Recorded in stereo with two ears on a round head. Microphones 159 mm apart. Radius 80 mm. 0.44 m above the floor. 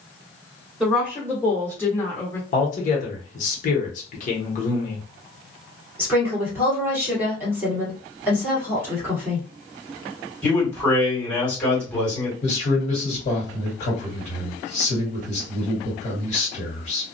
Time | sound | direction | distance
0.8 | a woman speaking | 5° left (ahead or behind) | 1.4 m
2.5 | a man speaking | 45° left (ahead or behind) | 1.0 m
6.0 | a woman speaking | 15° right (ahead or behind) | 1.5 m
10.4 | a man speaking | 5° left (ahead or behind) | 1.8 m
12.4 | a man speaking | 40° left (ahead or behind) | 1.6 m